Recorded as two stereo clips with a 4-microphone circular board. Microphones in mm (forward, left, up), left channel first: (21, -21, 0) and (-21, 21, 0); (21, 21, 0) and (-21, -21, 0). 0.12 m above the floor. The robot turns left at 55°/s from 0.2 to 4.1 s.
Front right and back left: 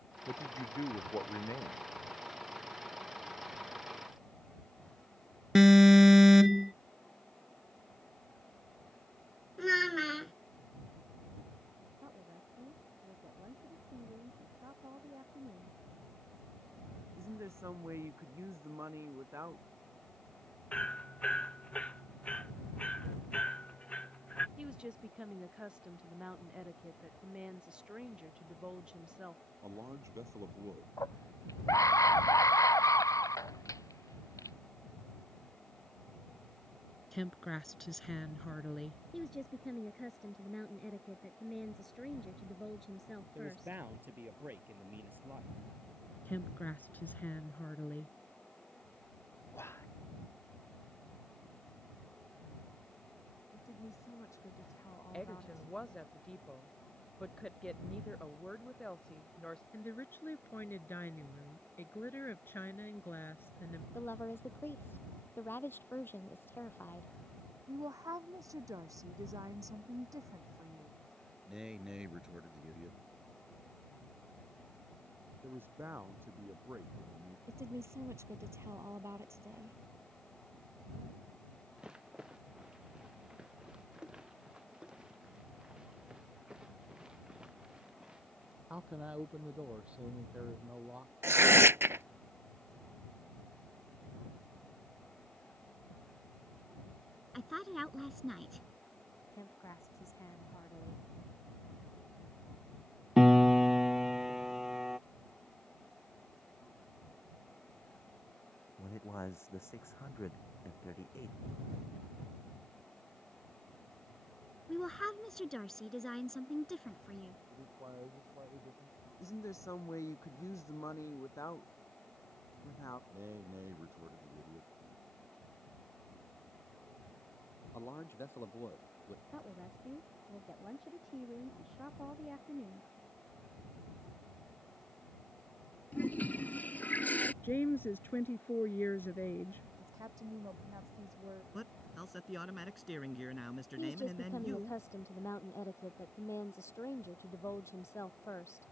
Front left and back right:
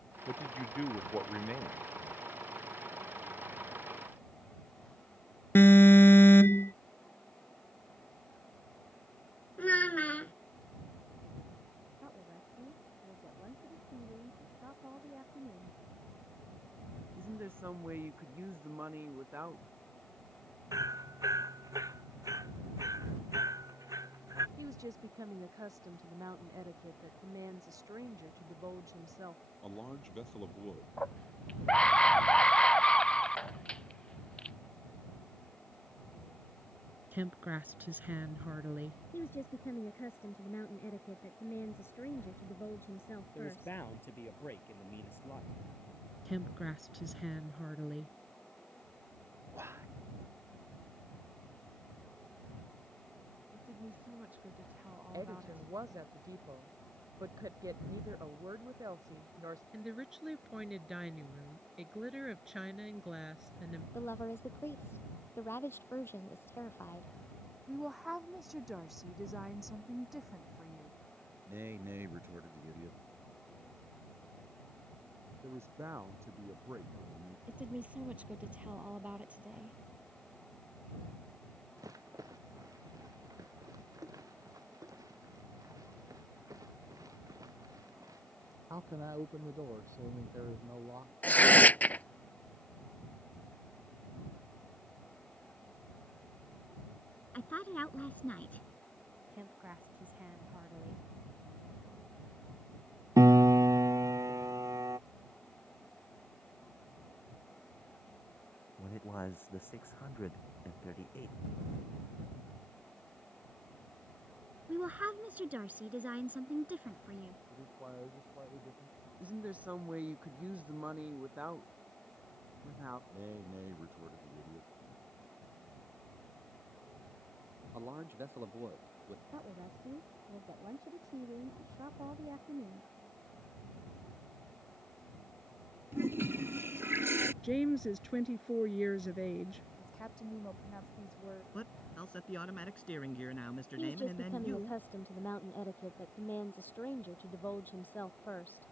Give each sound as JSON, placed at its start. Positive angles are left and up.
{"t": 0.3, "sound": "a man speaking", "azimuth_deg": 0}
{"t": 5.5, "sound": "an alarm", "azimuth_deg": 55}
{"t": 9.6, "sound": "a child speaking", "azimuth_deg": 40}
{"t": 12.0, "sound": "a woman speaking", "azimuth_deg": 160}
{"t": 17.2, "sound": "a woman speaking", "azimuth_deg": 175}
{"t": 20.7, "sound": "hammering", "azimuth_deg": -115}
{"t": 24.6, "sound": "a woman speaking", "azimuth_deg": -155}
{"t": 29.6, "sound": "a man speaking", "azimuth_deg": 125}
{"t": 31.0, "sound": "a scream", "azimuth_deg": -30}
{"t": 37.1, "sound": "a woman speaking", "azimuth_deg": -130}
{"t": 39.1, "sound": "a woman speaking", "azimuth_deg": 35}
{"t": 43.4, "sound": "a man speaking", "azimuth_deg": 85}
{"t": 46.2, "sound": "a woman speaking", "azimuth_deg": -45}
{"t": 49.5, "sound": "whispering", "azimuth_deg": -90}
{"t": 53.5, "sound": "a woman speaking", "azimuth_deg": -70}
{"t": 55.1, "sound": "a woman speaking", "azimuth_deg": -125}
{"t": 59.7, "sound": "a woman speaking", "azimuth_deg": -55}
{"t": 63.9, "sound": "a woman speaking", "azimuth_deg": 0}
{"t": 67.7, "sound": "a woman speaking", "azimuth_deg": 140}
{"t": 71.5, "sound": "a man speaking", "azimuth_deg": -155}
{"t": 75.4, "sound": "a man speaking", "azimuth_deg": -175}
{"t": 77.5, "sound": "a woman speaking", "azimuth_deg": 160}
{"t": 81.8, "sound": "a rattle", "azimuth_deg": -150}
{"t": 88.7, "sound": "a man speaking", "azimuth_deg": -160}
{"t": 91.2, "sound": "tearing paper", "azimuth_deg": 100}
{"t": 97.3, "sound": "a woman speaking", "azimuth_deg": 45}
{"t": 99.3, "sound": "a woman speaking", "azimuth_deg": -70}
{"t": 103.2, "sound": "a piano", "azimuth_deg": -145}
{"t": 108.8, "sound": "a man speaking", "azimuth_deg": -5}
{"t": 114.7, "sound": "a woman speaking", "azimuth_deg": -120}
{"t": 117.5, "sound": "a man speaking", "azimuth_deg": 150}
{"t": 119.2, "sound": "a woman speaking", "azimuth_deg": -70}
{"t": 123.1, "sound": "a man speaking", "azimuth_deg": 175}
{"t": 127.7, "sound": "a man speaking", "azimuth_deg": -90}
{"t": 129.3, "sound": "a woman speaking", "azimuth_deg": -140}
{"t": 135.9, "sound": "a toilet flushing", "azimuth_deg": -100}
{"t": 137.4, "sound": "a woman speaking", "azimuth_deg": -35}
{"t": 139.8, "sound": "a woman speaking", "azimuth_deg": 120}
{"t": 141.5, "sound": "a man speaking", "azimuth_deg": 45}
{"t": 143.8, "sound": "a woman speaking", "azimuth_deg": -10}